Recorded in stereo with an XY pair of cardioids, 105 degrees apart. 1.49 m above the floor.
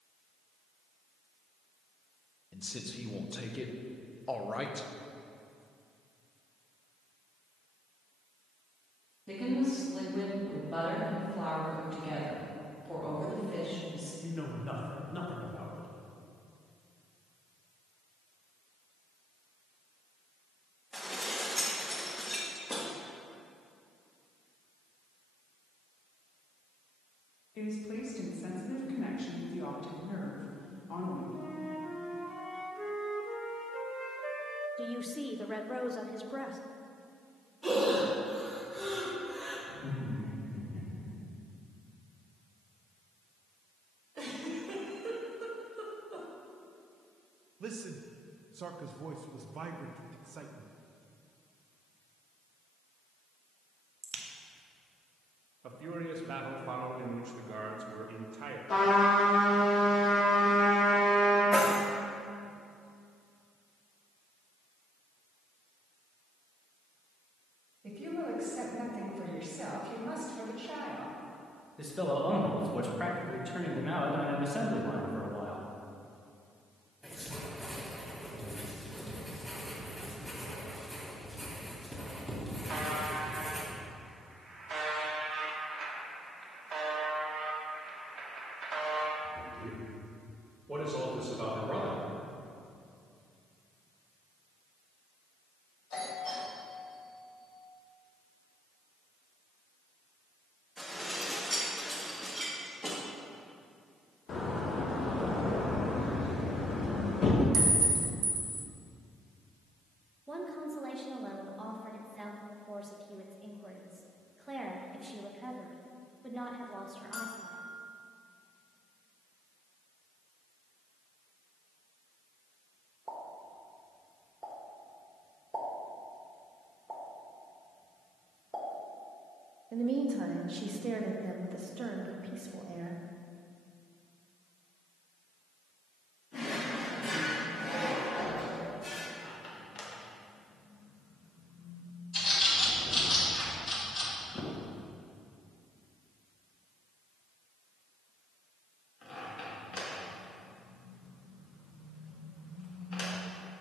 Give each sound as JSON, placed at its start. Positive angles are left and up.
{"t": 2.5, "sound": "a man speaking", "azimuth_deg": 25, "distance_m": 0.8}
{"t": 9.3, "sound": "a woman speaking", "azimuth_deg": -5, "distance_m": 2.5}
{"t": 14.2, "sound": "a man speaking", "azimuth_deg": 30, "distance_m": 1.5}
{"t": 20.9, "sound": "dishes clattering", "azimuth_deg": 15, "distance_m": 1.6}
{"t": 27.6, "sound": "a woman speaking", "azimuth_deg": 65, "distance_m": 1.6}
{"t": 31.3, "sound": "a flute", "azimuth_deg": 15, "distance_m": 1.0}
{"t": 34.8, "sound": "a woman speaking", "azimuth_deg": 5, "distance_m": 0.8}
{"t": 37.6, "sound": "breathing", "azimuth_deg": -15, "distance_m": 1.8}
{"t": 39.7, "sound": "laughter", "azimuth_deg": 50, "distance_m": 2.5}
{"t": 44.2, "sound": "a giggle", "azimuth_deg": -40, "distance_m": 1.5}
{"t": 47.6, "sound": "a man speaking", "azimuth_deg": -50, "distance_m": 0.5}
{"t": 54.0, "sound": "a crack", "azimuth_deg": -50, "distance_m": 0.9}
{"t": 55.6, "sound": "a man speaking", "azimuth_deg": -65, "distance_m": 1.0}
{"t": 58.7, "sound": "a trumpet", "azimuth_deg": 60, "distance_m": 2.0}
{"t": 61.5, "sound": "keys jangling", "azimuth_deg": 5, "distance_m": 2.0}
{"t": 67.8, "sound": "a woman speaking", "azimuth_deg": -30, "distance_m": 1.6}
{"t": 71.8, "sound": "a man speaking", "azimuth_deg": 5, "distance_m": 1.5}
{"t": 77.0, "sound": "writing", "azimuth_deg": -5, "distance_m": 2.5}
{"t": 82.7, "sound": "a buzzer", "azimuth_deg": -45, "distance_m": 1.2}
{"t": 89.2, "sound": "a man speaking", "azimuth_deg": -20, "distance_m": 1.6}
{"t": 95.9, "sound": "a doorbell", "azimuth_deg": 70, "distance_m": 2.5}
{"t": 100.8, "sound": "dishes clattering", "azimuth_deg": 0, "distance_m": 1.7}
{"t": 104.3, "sound": "a door slam", "azimuth_deg": 50, "distance_m": 1.2}
{"t": 107.5, "sound": "a clink", "azimuth_deg": -60, "distance_m": 1.4}
{"t": 110.3, "sound": "a woman speaking", "azimuth_deg": -15, "distance_m": 1.1}
{"t": 117.1, "sound": "a bell", "azimuth_deg": 40, "distance_m": 0.7}
{"t": 123.1, "sound": "a pop", "azimuth_deg": -15, "distance_m": 1.8}
{"t": 129.7, "sound": "a woman speaking", "azimuth_deg": -55, "distance_m": 1.0}
{"t": 136.3, "sound": "a drawer", "azimuth_deg": 50, "distance_m": 1.8}
{"t": 139.2, "sound": "a squeak", "azimuth_deg": 65, "distance_m": 1.3}
{"t": 142.2, "sound": "a bird", "azimuth_deg": 35, "distance_m": 2.5}
{"t": 149.0, "sound": "a squeak", "azimuth_deg": 55, "distance_m": 1.8}